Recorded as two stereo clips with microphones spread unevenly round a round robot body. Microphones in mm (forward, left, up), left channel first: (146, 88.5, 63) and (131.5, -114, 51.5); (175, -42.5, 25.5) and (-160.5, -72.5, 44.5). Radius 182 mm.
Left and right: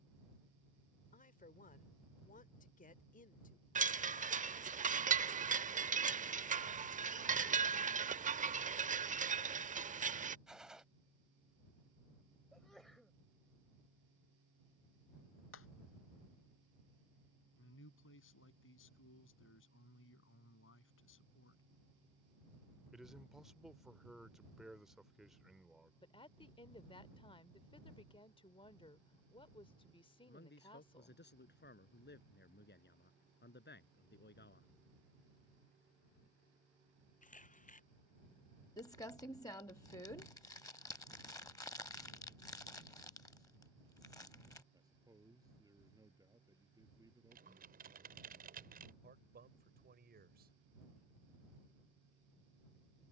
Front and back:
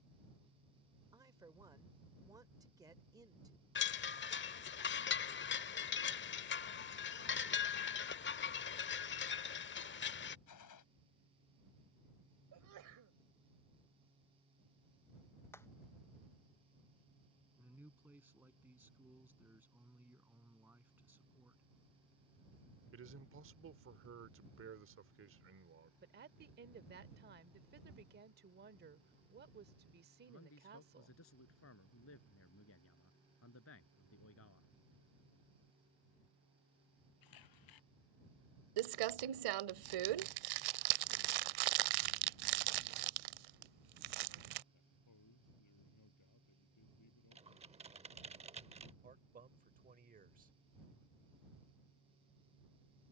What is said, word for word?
I, for one, want to get into In a new place like these schools, there's only your own life to support. It is impossible for her to bear the suffocation any longer. But at the end of that time, the fiddler began to wonder what was to be seen Among in the these castle. Folk was a dissolute farmer who lived near Muganyama, on the bank of the Oigawa. Disgusting sound of food? I suppose there is no doubt that you did leave it open. Park bum for twenty years.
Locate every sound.
1.1 s a woman speaking: 110° left
3.8 s a chime: 45° right
10.5 s a gunshot: 10° right
12.5 s a sneeze: 175° left
15.5 s hammering: 90° left
17.6 s a man speaking: 100° left
22.9 s a man speaking: 175° right
26.0 s a woman speaking: 140° left
30.3 s a man speaking: 60° left
37.2 s a camera shutter: 35° left
38.8 s crumpling: 165° left
44.7 s a man speaking: 25° right
47.3 s typing on a keyboard: 105° right
49.0 s a man speaking: 115° right